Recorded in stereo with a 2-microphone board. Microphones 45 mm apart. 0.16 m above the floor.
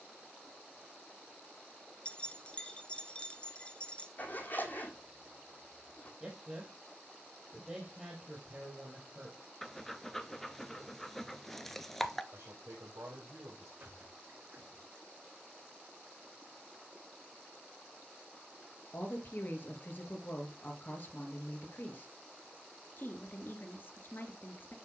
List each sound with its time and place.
2.0 s keys jangling: 25° left (ahead or behind), 1.4 m
4.2 s a zipper: 40° left (ahead or behind), 1.9 m
6.2 s a man speaking: 10° right (ahead or behind), 3.5 m
9.6 s breathing: 5° left (ahead or behind), 0.7 m
12.3 s a man speaking: 65° right (ahead or behind), 5 m
13.8 s a squeak: 50° right (ahead or behind), 4.5 m
18.9 s a woman speaking: 45° left (ahead or behind), 3 m
23.0 s a woman speaking: 50° left (ahead or behind), 2 m